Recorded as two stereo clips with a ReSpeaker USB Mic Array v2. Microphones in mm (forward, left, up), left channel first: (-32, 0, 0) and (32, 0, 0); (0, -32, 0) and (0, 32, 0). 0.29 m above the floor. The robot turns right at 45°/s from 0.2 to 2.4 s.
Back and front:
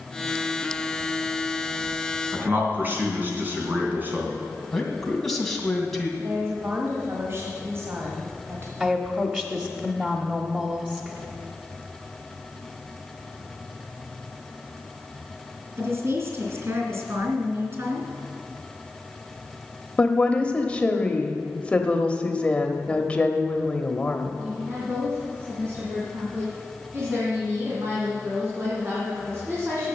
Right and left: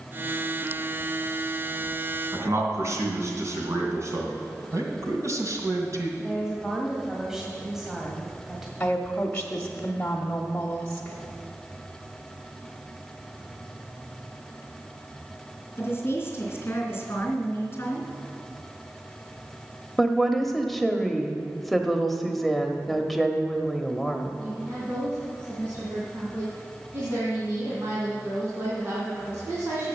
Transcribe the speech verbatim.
I cannot perceive this disagreeable subject. Thank goodness the square teeth. There is bond of fellowship and sorrow. I approach this phenomenal mollusk. The disease takes care of the spawn in the meantime. But what is it, Cherie? Said little Suzanne, now genuinely alarmed. You can have both, said Mister Bird promptly. Is there any need of my little girl's boy without her Christmas, I should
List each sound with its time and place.
2.3 s a man speaking: 55° left, 3 m; by 4.4 s 60° left, 3 m
4.7 s a man speaking: 95° left, 2.5 m
6.2 s a woman speaking: 10° left, 1.8 m
8.8 s a woman speaking: 55° right, 1.0 m
15.8 s a woman speaking: 40° right, 3.5 m
20.0 s a woman speaking: 175° right, 0.9 m
24.4 s a woman speaking: 45° left, 3 m